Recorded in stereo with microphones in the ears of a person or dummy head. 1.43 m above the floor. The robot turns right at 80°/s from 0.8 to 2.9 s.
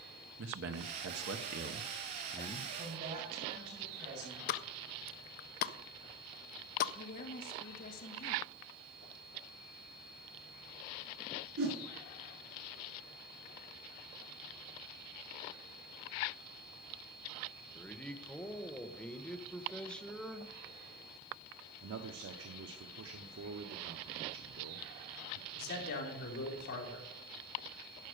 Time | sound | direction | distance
0.4 | a man speaking | 110° right | 1.2 m
2.8 | a woman speaking | 55° right (ahead or behind) | 6 m
4.5 | a pop | 50° left (ahead or behind) | 0.5 m
6.9 | a woman speaking | 55° left (ahead or behind) | 2 m
11.6 | a whoosh | 80° right | 5.5 m
17.8 | a man speaking | 10° left (ahead or behind) | 1.2 m
21.8 | a man speaking | 70° right (ahead or behind) | 1.0 m
25.5 | a man speaking | 75° left (ahead or behind) | 3.5 m